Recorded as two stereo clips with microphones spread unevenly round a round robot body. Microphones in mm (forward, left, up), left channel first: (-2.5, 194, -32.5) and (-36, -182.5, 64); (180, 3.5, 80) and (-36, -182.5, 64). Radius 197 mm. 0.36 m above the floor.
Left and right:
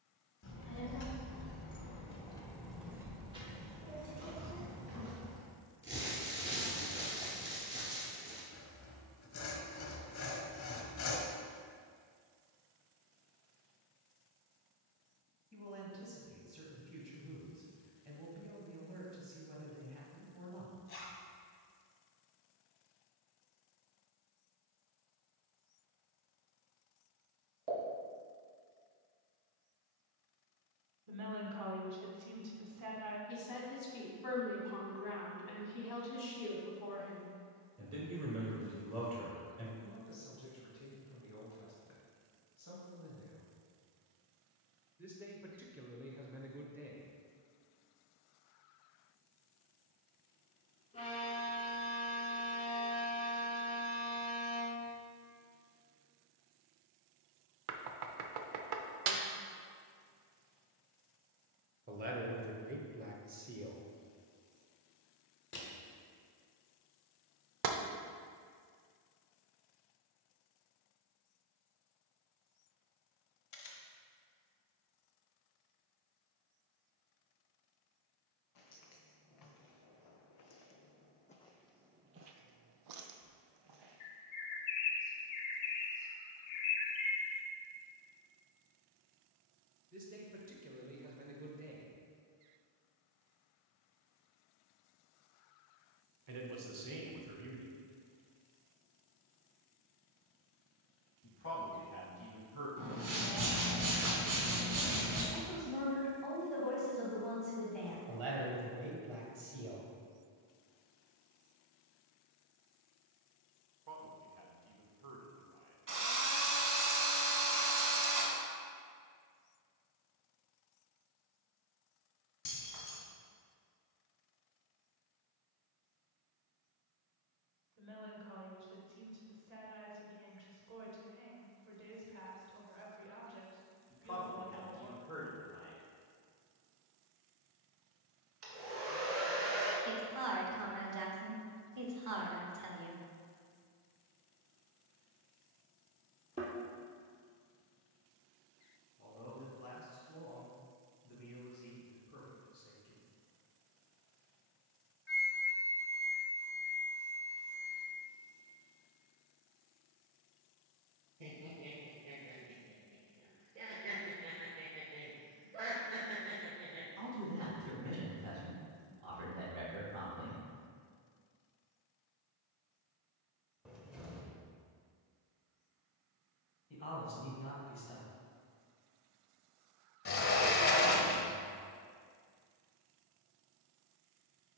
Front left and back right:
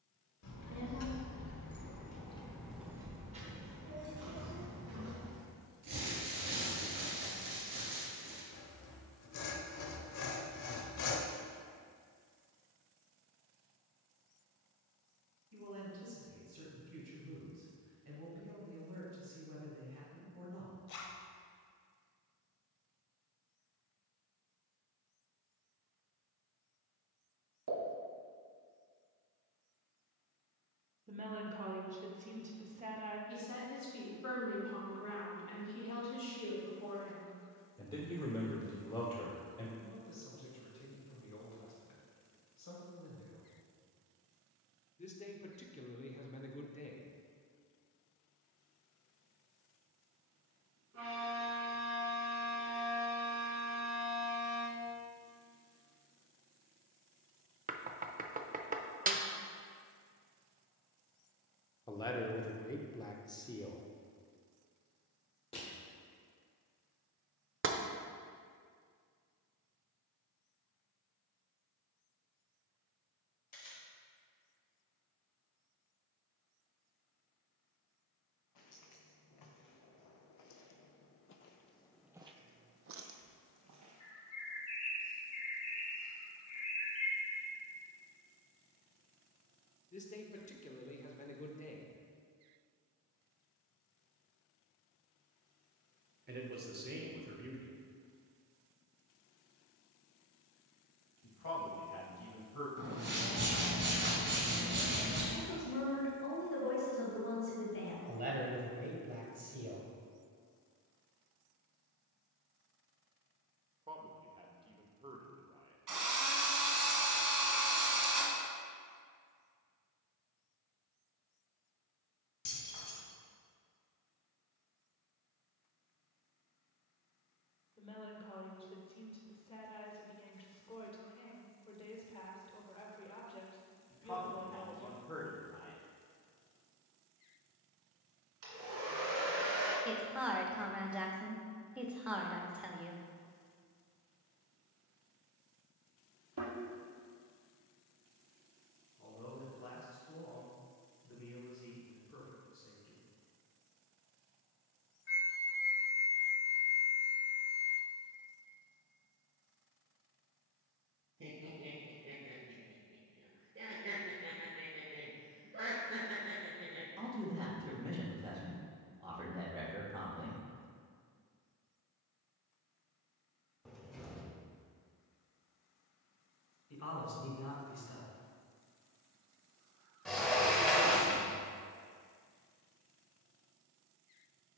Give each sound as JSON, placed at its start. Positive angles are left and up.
{"t": 0.4, "sound": "a child speaking", "azimuth_deg": 45, "distance_m": 1.4}
{"t": 5.8, "sound": "crumpling", "azimuth_deg": -175, "distance_m": 1.6}
{"t": 8.5, "sound": "sawing", "azimuth_deg": 40, "distance_m": 0.8}
{"t": 15.5, "sound": "a man speaking", "azimuth_deg": -175, "distance_m": 2.5}
{"t": 20.9, "sound": "a zipper", "azimuth_deg": 25, "distance_m": 1.0}
{"t": 27.7, "sound": "a pop", "azimuth_deg": -115, "distance_m": 1.9}
{"t": 31.1, "sound": "a woman speaking", "azimuth_deg": -110, "distance_m": 1.0}
{"t": 33.3, "sound": "a woman speaking", "azimuth_deg": 65, "distance_m": 1.9}
{"t": 37.8, "sound": "a man speaking", "azimuth_deg": -25, "distance_m": 1.7}
{"t": 39.8, "sound": "a man speaking", "azimuth_deg": 50, "distance_m": 1.8}
{"t": 45.0, "sound": "a man speaking", "azimuth_deg": 25, "distance_m": 0.9}
{"t": 50.9, "sound": "a violin", "azimuth_deg": 165, "distance_m": 0.6}
{"t": 57.7, "sound": "knocking", "azimuth_deg": -90, "distance_m": 0.7}
{"t": 59.1, "sound": "a snare drum", "azimuth_deg": -80, "distance_m": 0.8}
{"t": 61.9, "sound": "a man speaking", "azimuth_deg": -25, "distance_m": 0.9}
{"t": 65.5, "sound": "crushing", "azimuth_deg": 110, "distance_m": 1.5}
{"t": 67.6, "sound": "tapping", "azimuth_deg": -120, "distance_m": 0.7}
{"t": 73.5, "sound": "a camera shutter", "azimuth_deg": 105, "distance_m": 1.1}
{"t": 78.5, "sound": "footsteps", "azimuth_deg": 40, "distance_m": 1.8}
{"t": 84.0, "sound": "a bird", "azimuth_deg": 90, "distance_m": 0.7}
{"t": 89.9, "sound": "a man speaking", "azimuth_deg": -20, "distance_m": 1.1}
{"t": 96.3, "sound": "a man speaking", "azimuth_deg": -120, "distance_m": 1.2}
{"t": 101.2, "sound": "a man speaking", "azimuth_deg": 45, "distance_m": 2.5}
{"t": 102.8, "sound": "a whoosh", "azimuth_deg": -100, "distance_m": 2.5}
{"t": 105.3, "sound": "a woman speaking", "azimuth_deg": 5, "distance_m": 2.5}
{"t": 108.1, "sound": "a man speaking", "azimuth_deg": -95, "distance_m": 2.0}
{"t": 113.9, "sound": "a man speaking", "azimuth_deg": -80, "distance_m": 1.1}
{"t": 115.9, "sound": "a drill", "azimuth_deg": -155, "distance_m": 1.5}
{"t": 122.5, "sound": "keys jangling", "azimuth_deg": 60, "distance_m": 2.0}
{"t": 127.8, "sound": "a woman speaking", "azimuth_deg": -30, "distance_m": 1.5}
{"t": 133.9, "sound": "a man speaking", "azimuth_deg": 110, "distance_m": 1.5}
{"t": 138.4, "sound": "a hair dryer", "azimuth_deg": -155, "distance_m": 1.9}
{"t": 139.8, "sound": "a woman speaking", "azimuth_deg": -60, "distance_m": 1.2}
{"t": 146.4, "sound": "a thud", "azimuth_deg": -165, "distance_m": 2.0}
{"t": 149.0, "sound": "a man speaking", "azimuth_deg": 65, "distance_m": 1.6}
{"t": 155.1, "sound": "a flute", "azimuth_deg": -5, "distance_m": 1.4}
{"t": 161.2, "sound": "laughter", "azimuth_deg": -105, "distance_m": 1.3}
{"t": 167.0, "sound": "a man speaking", "azimuth_deg": -85, "distance_m": 1.5}
{"t": 173.7, "sound": "a cupboard door", "azimuth_deg": 135, "distance_m": 0.8}
{"t": 176.7, "sound": "a man speaking", "azimuth_deg": 25, "distance_m": 1.7}
{"t": 180.1, "sound": "a sliding door", "azimuth_deg": 130, "distance_m": 0.8}